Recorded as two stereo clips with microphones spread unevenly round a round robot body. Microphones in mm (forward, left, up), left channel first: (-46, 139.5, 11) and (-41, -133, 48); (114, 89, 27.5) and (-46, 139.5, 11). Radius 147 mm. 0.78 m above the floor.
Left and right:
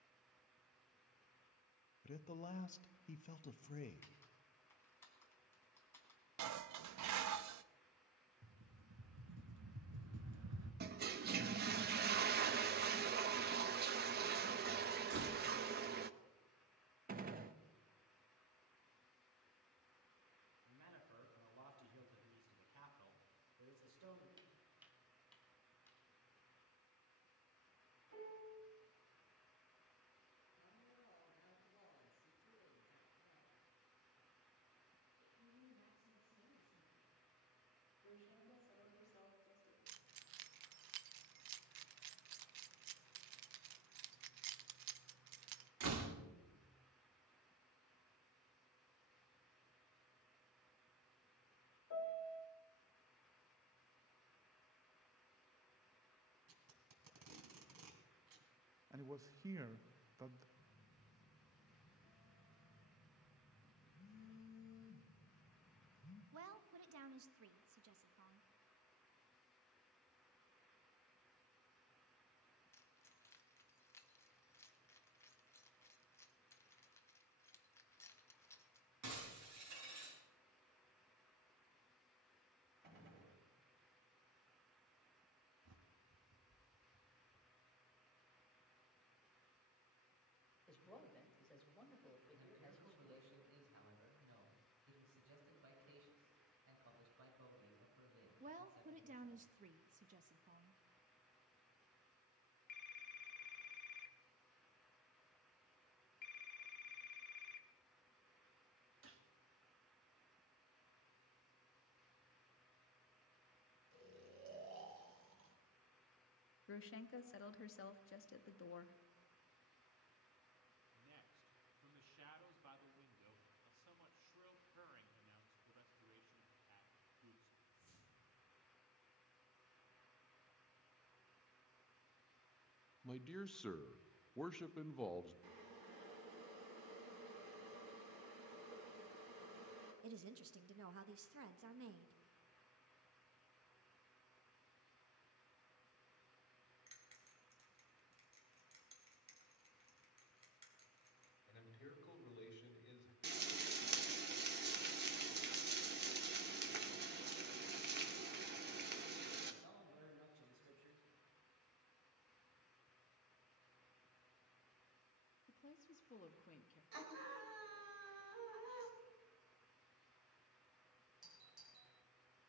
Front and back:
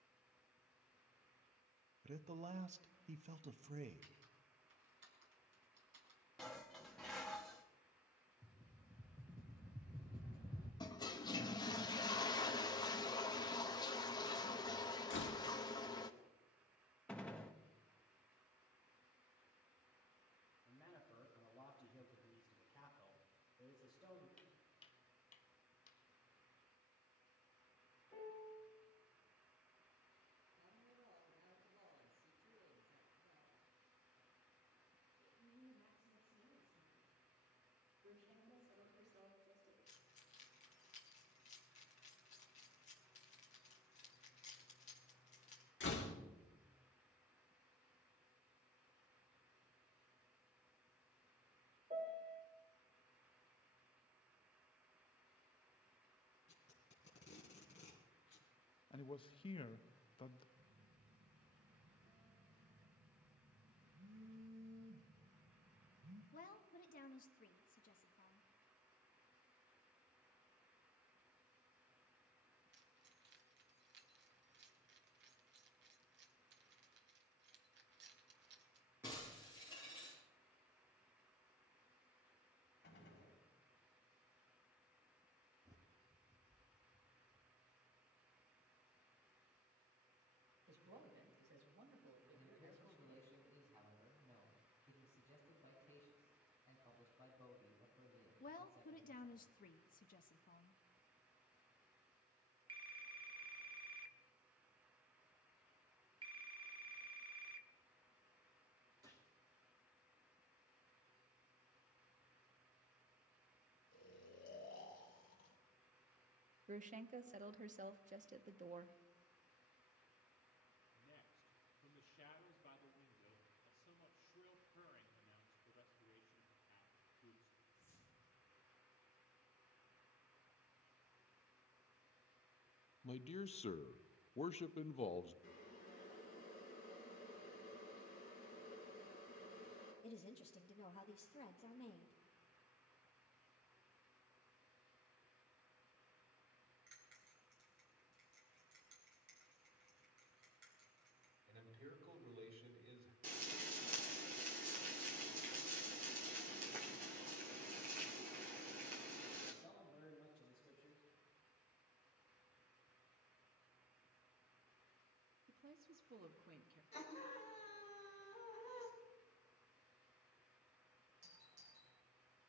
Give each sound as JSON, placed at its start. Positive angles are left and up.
{"t": 2.0, "sound": "a man speaking", "azimuth_deg": 140, "distance_m": 0.7}
{"t": 4.0, "sound": "typing on a keyboard", "azimuth_deg": 175, "distance_m": 3.5}
{"t": 6.4, "sound": "dishes clattering", "azimuth_deg": -110, "distance_m": 0.6}
{"t": 8.4, "sound": "a rattle", "azimuth_deg": -115, "distance_m": 2.5}
{"t": 10.8, "sound": "a toilet flushing", "azimuth_deg": -70, "distance_m": 0.6}
{"t": 15.1, "sound": "a door slam", "azimuth_deg": -35, "distance_m": 1.2}
{"t": 17.1, "sound": "a gunshot", "azimuth_deg": -105, "distance_m": 0.8}
{"t": 20.6, "sound": "a man speaking", "azimuth_deg": -110, "distance_m": 3.5}
{"t": 24.4, "sound": "footsteps", "azimuth_deg": -80, "distance_m": 0.8}
{"t": 28.1, "sound": "a piano", "azimuth_deg": -105, "distance_m": 8.0}
{"t": 30.6, "sound": "a woman speaking", "azimuth_deg": 135, "distance_m": 8.5}
{"t": 35.2, "sound": "a woman speaking", "azimuth_deg": -130, "distance_m": 6.0}
{"t": 38.0, "sound": "a woman speaking", "azimuth_deg": 155, "distance_m": 9.5}
{"t": 39.9, "sound": "keys jangling", "azimuth_deg": -80, "distance_m": 0.7}
{"t": 45.8, "sound": "a door slam", "azimuth_deg": -50, "distance_m": 1.9}
{"t": 51.9, "sound": "a piano", "azimuth_deg": 120, "distance_m": 2.5}
{"t": 56.5, "sound": "tape being pulled", "azimuth_deg": -65, "distance_m": 2.5}
{"t": 58.9, "sound": "a man speaking", "azimuth_deg": -10, "distance_m": 0.6}
{"t": 60.5, "sound": "a phone buzzing", "azimuth_deg": 170, "distance_m": 3.5}
{"t": 66.3, "sound": "a woman speaking", "azimuth_deg": -55, "distance_m": 0.9}
{"t": 72.7, "sound": "keys jangling", "azimuth_deg": 170, "distance_m": 1.3}
{"t": 79.0, "sound": "breaking glass", "azimuth_deg": -115, "distance_m": 8.5}
{"t": 82.8, "sound": "a gunshot", "azimuth_deg": -30, "distance_m": 4.0}
{"t": 85.6, "sound": "a bird", "azimuth_deg": -120, "distance_m": 1.9}
{"t": 90.7, "sound": "a man speaking", "azimuth_deg": 175, "distance_m": 4.0}
{"t": 92.3, "sound": "a man speaking", "azimuth_deg": -130, "distance_m": 6.0}
{"t": 98.4, "sound": "a woman speaking", "azimuth_deg": -25, "distance_m": 0.6}
{"t": 102.7, "sound": "a phone ringing", "azimuth_deg": 105, "distance_m": 1.5}
{"t": 109.0, "sound": "a gunshot", "azimuth_deg": -130, "distance_m": 2.0}
{"t": 113.9, "sound": "snoring", "azimuth_deg": -40, "distance_m": 3.0}
{"t": 116.7, "sound": "a woman speaking", "azimuth_deg": 125, "distance_m": 1.1}
{"t": 120.9, "sound": "a man speaking", "azimuth_deg": -60, "distance_m": 1.7}
{"t": 127.7, "sound": "a whoosh", "azimuth_deg": -130, "distance_m": 9.5}
{"t": 133.0, "sound": "a man speaking", "azimuth_deg": 15, "distance_m": 0.5}
{"t": 135.4, "sound": "boiling", "azimuth_deg": -70, "distance_m": 4.5}
{"t": 140.0, "sound": "a woman speaking", "azimuth_deg": -65, "distance_m": 1.1}
{"t": 146.9, "sound": "a bell", "azimuth_deg": -160, "distance_m": 3.5}
{"t": 151.5, "sound": "a man speaking", "azimuth_deg": 140, "distance_m": 4.0}
{"t": 153.2, "sound": "frying", "azimuth_deg": -145, "distance_m": 1.9}
{"t": 159.6, "sound": "a man speaking", "azimuth_deg": -100, "distance_m": 3.5}
{"t": 165.5, "sound": "a woman speaking", "azimuth_deg": 150, "distance_m": 1.1}
{"t": 166.9, "sound": "a scream", "azimuth_deg": -85, "distance_m": 4.5}
{"t": 171.2, "sound": "a doorbell", "azimuth_deg": 180, "distance_m": 7.5}